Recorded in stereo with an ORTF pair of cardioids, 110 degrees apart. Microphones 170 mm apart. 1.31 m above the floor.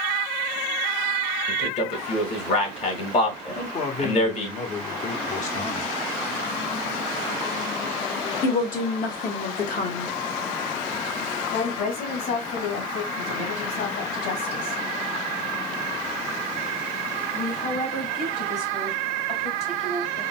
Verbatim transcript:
He picked up a few of his ragtag and bobtail, and there'd be... He will do nothing of the kind. Then, bracing himself for the effort and giving himself up to justice. We, however, give to this word a particular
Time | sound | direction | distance
1.5 | a man speaking | 45° left | 1.5 m
3.5 | a man speaking | 45° left | 1.0 m
8.4 | a woman speaking | 50° left | 1.2 m
11.5 | a woman speaking | 70° left | 2 m
17.3 | a woman speaking | 65° left | 2 m